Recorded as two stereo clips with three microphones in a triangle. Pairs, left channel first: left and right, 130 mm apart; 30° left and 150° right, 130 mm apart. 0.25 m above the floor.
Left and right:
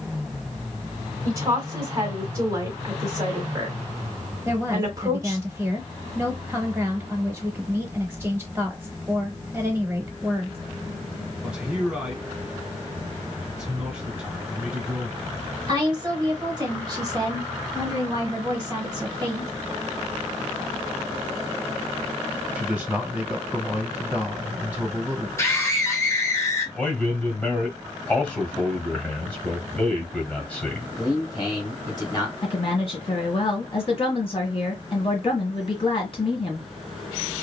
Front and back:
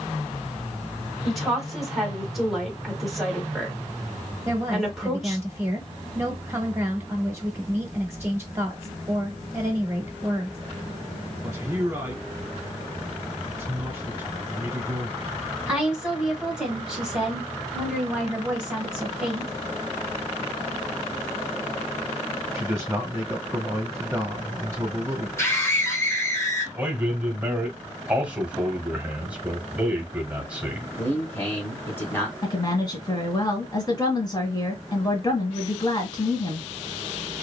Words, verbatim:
He tossed his head with delight at the sight of her. There was, and approached... I began to fear, no common ground on which we could meet and exchange thoughts, or, at any rate, words. But here I... It's not the time for me to go. I am Sylvia Fulton, she said, wondering why her voice sounded so faint. She does not make up her mind to die until the little... Oyvind and Marit also folded their hands, but they could not see. Gwyn came, it did not. I can manage it very well, as the Drummonds are here, and Lord Drummond would be glad to meet him.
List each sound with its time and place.
1.2 s a woman speaking: 60° right, 1.2 m
4.5 s a woman speaking: 125° right, 0.9 m
11.4 s a man speaking: 160° right, 1.5 m
15.7 s a woman speaking: 70° right, 1.7 m
22.6 s a man speaking: 150° right, 1.2 m
25.4 s a scream: 60° left, 1.0 m
26.8 s a man speaking: 145° left, 1.4 m
31.0 s a man speaking: 80° left, 1.6 m
32.4 s a woman speaking: 70° left, 1.5 m